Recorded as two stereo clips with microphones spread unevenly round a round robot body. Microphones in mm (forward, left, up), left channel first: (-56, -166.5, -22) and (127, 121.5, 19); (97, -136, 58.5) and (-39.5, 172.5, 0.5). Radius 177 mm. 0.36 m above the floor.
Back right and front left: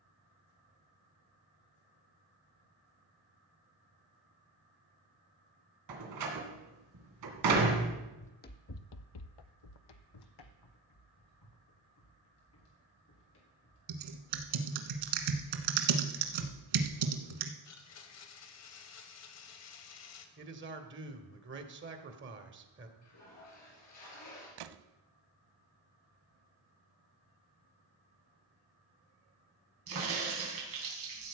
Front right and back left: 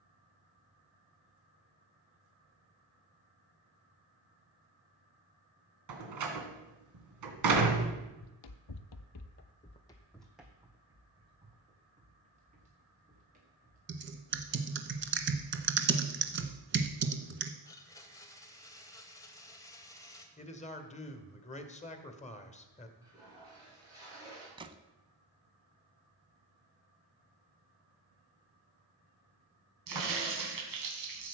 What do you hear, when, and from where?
5.9 s a door slam: 95° left, 2.5 m
8.2 s running footsteps: 50° right, 1.1 m; by 13.8 s straight behind, 4 m
13.9 s typing on a keyboard: 55° left, 1.3 m
17.6 s a blender: 150° right, 1.0 m
20.4 s a man speaking: 5° left, 1.4 m
23.0 s a toilet flushing: 165° right, 4 m
24.6 s a gunshot: 35° left, 0.7 m
29.9 s a crack: 110° left, 3.5 m